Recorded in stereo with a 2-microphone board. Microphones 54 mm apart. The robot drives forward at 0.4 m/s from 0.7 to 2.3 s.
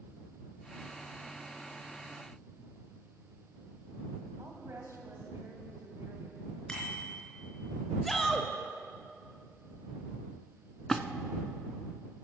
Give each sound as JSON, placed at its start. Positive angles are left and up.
{"t": 4.4, "sound": "a woman speaking", "side_deg": -55, "distance_m": 2.5}
{"t": 6.7, "sound": "a bicycle bell", "side_deg": 15, "distance_m": 4.0}
{"t": 8.1, "sound": "a shout", "side_deg": 5, "distance_m": 1.4}
{"t": 10.9, "sound": "a splash", "side_deg": 10, "distance_m": 0.7}